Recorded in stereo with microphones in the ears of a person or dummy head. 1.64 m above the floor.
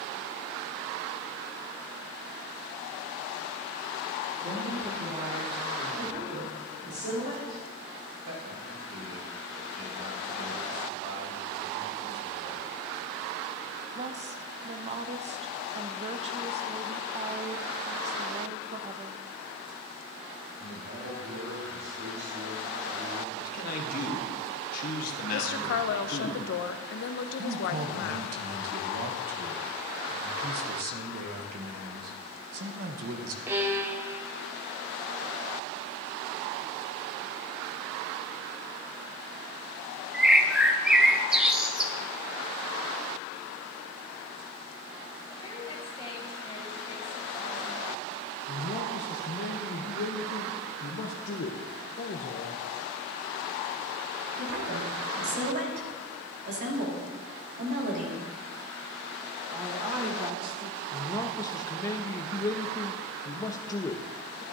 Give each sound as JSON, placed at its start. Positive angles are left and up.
{"t": 4.4, "sound": "a woman speaking", "side_deg": -30, "distance_m": 1.8}
{"t": 6.0, "sound": "a woman speaking", "side_deg": -50, "distance_m": 3.5}
{"t": 8.2, "sound": "a man speaking", "side_deg": -75, "distance_m": 4.0}
{"t": 13.9, "sound": "a woman speaking", "side_deg": -35, "distance_m": 0.6}
{"t": 20.6, "sound": "a man speaking", "side_deg": -80, "distance_m": 1.7}
{"t": 23.4, "sound": "a man speaking", "side_deg": 50, "distance_m": 1.3}
{"t": 25.3, "sound": "a woman speaking", "side_deg": 65, "distance_m": 0.6}
{"t": 27.4, "sound": "a man speaking", "side_deg": -50, "distance_m": 0.9}
{"t": 33.5, "sound": "a violin", "side_deg": -10, "distance_m": 0.7}
{"t": 40.1, "sound": "a bird", "side_deg": -5, "distance_m": 0.7}
{"t": 45.3, "sound": "a woman speaking", "side_deg": 20, "distance_m": 4.0}
{"t": 48.5, "sound": "a man speaking", "side_deg": 45, "distance_m": 0.7}
{"t": 54.4, "sound": "a woman speaking", "side_deg": -65, "distance_m": 2.0}
{"t": 59.5, "sound": "a woman speaking", "side_deg": -25, "distance_m": 1.4}
{"t": 60.9, "sound": "a man speaking", "side_deg": 20, "distance_m": 0.6}